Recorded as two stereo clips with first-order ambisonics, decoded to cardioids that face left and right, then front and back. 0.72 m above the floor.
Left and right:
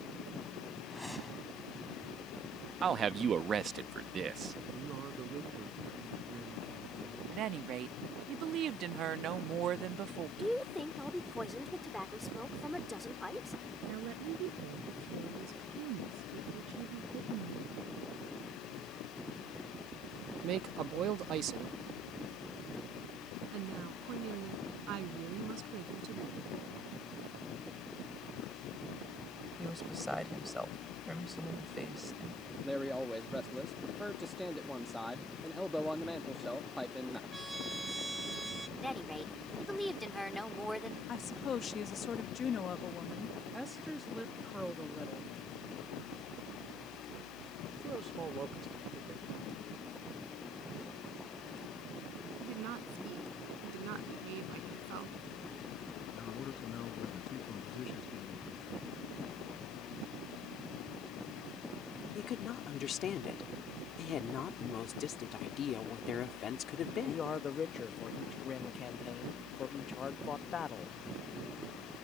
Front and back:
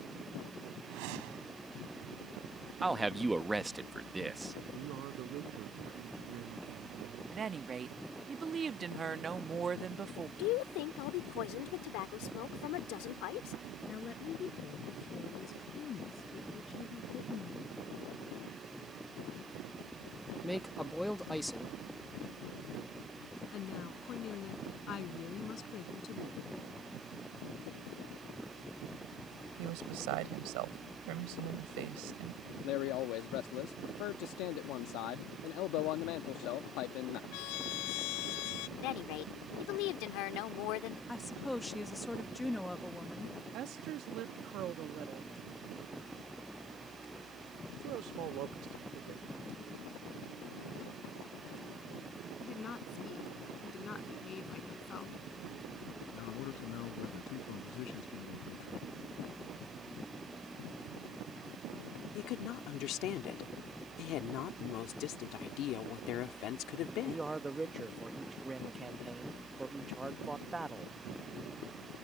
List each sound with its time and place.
0.8 s a whoosh: straight behind
2.8 s a man speaking: 110° right
4.7 s a man speaking: 150° right
7.3 s a woman speaking: 120° right
10.4 s a woman speaking: straight ahead
13.9 s a woman speaking: 60° right
20.4 s a man speaking: 90° right
23.5 s a woman speaking: 55° right
29.6 s a woman speaking: straight behind
32.6 s a man speaking: straight ahead
37.3 s a trumpet: 10° right
38.8 s a woman speaking: straight ahead
41.1 s a woman speaking: 80° left
43.5 s a woman speaking: straight behind
47.8 s a man speaking: 150° right
52.4 s a woman speaking: 70° right
56.1 s a man speaking: 30° left
62.1 s a woman speaking: 35° left
67.0 s a man speaking: 120° left